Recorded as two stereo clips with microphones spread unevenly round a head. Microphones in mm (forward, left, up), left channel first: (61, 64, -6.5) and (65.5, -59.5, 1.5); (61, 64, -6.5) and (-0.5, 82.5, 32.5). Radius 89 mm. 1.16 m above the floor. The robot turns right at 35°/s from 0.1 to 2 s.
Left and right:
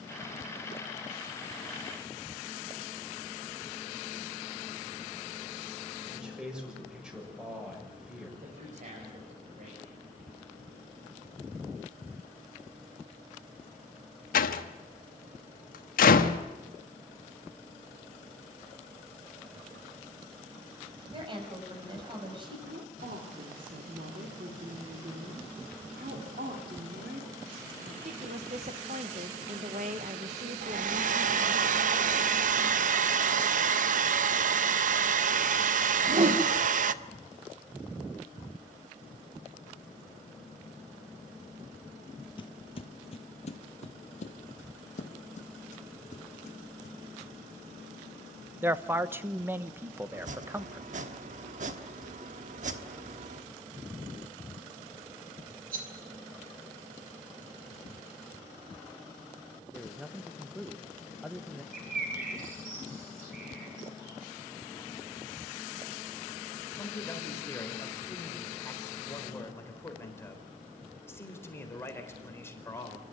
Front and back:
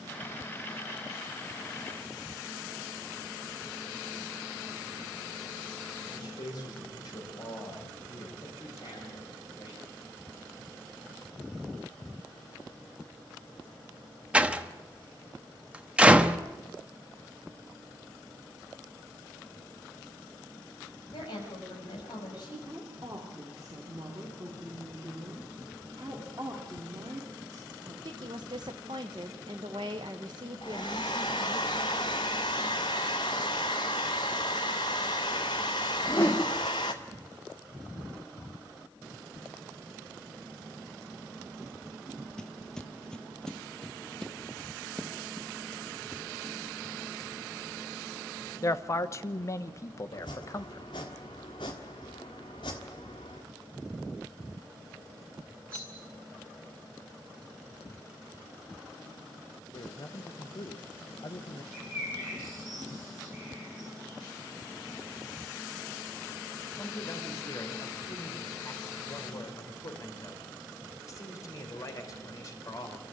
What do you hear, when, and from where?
6.1 s a man speaking: 5° right, 6.5 m
8.4 s a man speaking: 70° right, 5.5 m
14.3 s a door slam: 95° left, 1.2 m
21.1 s a woman speaking: 40° right, 7.5 m
22.7 s a woman speaking: 130° right, 2.5 m
28.0 s a woman speaking: 135° right, 1.2 m
30.6 s a hair dryer: 85° right, 0.7 m
35.9 s a whoosh: 55° right, 1.4 m
42.4 s footsteps: 110° left, 1.3 m; by 47.3 s 75° left, 3.5 m
48.6 s a man speaking: 15° right, 1.1 m
50.1 s chopping: 80° right, 1.4 m
55.7 s a rattle: 105° right, 2.5 m
59.7 s a man speaking: straight ahead, 1.0 m
61.7 s a bird: 120° right, 5.5 m
66.8 s a man speaking: 20° left, 4 m